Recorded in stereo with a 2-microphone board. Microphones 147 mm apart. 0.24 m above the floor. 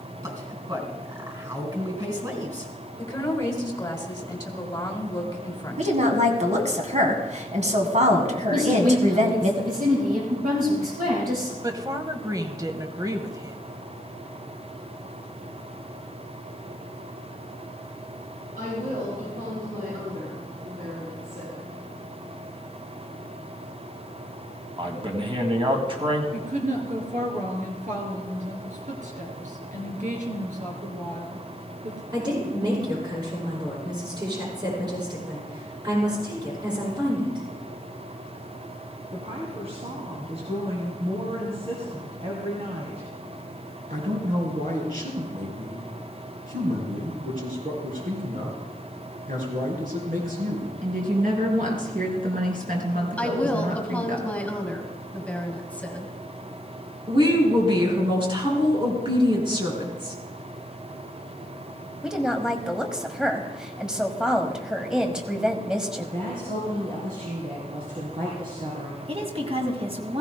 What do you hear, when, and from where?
0.2 s a man speaking: 25° right (ahead or behind), 3 m
3.0 s a woman speaking: 20° left (ahead or behind), 1.5 m
5.8 s a woman speaking: 50° right (ahead or behind), 2 m
8.5 s a woman speaking: 80° right, 7.5 m
11.6 s a woman speaking: 25° right (ahead or behind), 1.0 m
18.6 s a woman speaking: 70° right (ahead or behind), 7.5 m
24.8 s a man speaking: 40° right (ahead or behind), 1.9 m
26.3 s a woman speaking: 60° right (ahead or behind), 3 m
32.1 s a woman speaking: 30° right (ahead or behind), 9 m
39.1 s a woman speaking: 45° right (ahead or behind), 2 m
43.9 s a man speaking: 65° right (ahead or behind), 4 m
50.8 s a woman speaking: 65° right (ahead or behind), 3.5 m
53.2 s a woman speaking: 10° left (ahead or behind), 1.8 m
57.1 s a woman speaking: 35° right (ahead or behind), 3.5 m
62.0 s a woman speaking: 5° right (ahead or behind), 1.3 m
66.0 s a woman speaking: 70° right (ahead or behind), 3.5 m
69.1 s a woman speaking: 45° right (ahead or behind), 2.0 m